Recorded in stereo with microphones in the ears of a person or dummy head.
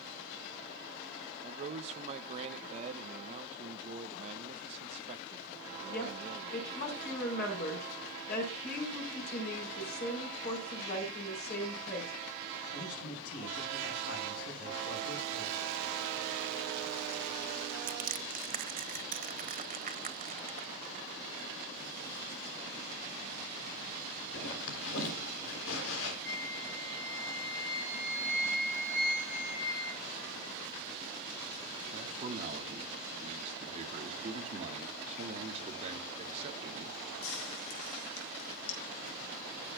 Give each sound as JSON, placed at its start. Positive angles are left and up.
{"t": 1.4, "sound": "a man speaking", "side_deg": -30, "distance_m": 0.9}
{"t": 5.9, "sound": "a woman speaking", "side_deg": 45, "distance_m": 5.5}
{"t": 12.7, "sound": "a man speaking", "side_deg": 80, "distance_m": 4.5}
{"t": 17.9, "sound": "crushing", "side_deg": -45, "distance_m": 1.7}
{"t": 24.3, "sound": "a zipper", "side_deg": 75, "distance_m": 4.0}
{"t": 26.2, "sound": "a flute", "side_deg": 10, "distance_m": 5.5}
{"t": 31.9, "sound": "a man speaking", "side_deg": -30, "distance_m": 2.5}
{"t": 37.2, "sound": "frying", "side_deg": 75, "distance_m": 6.0}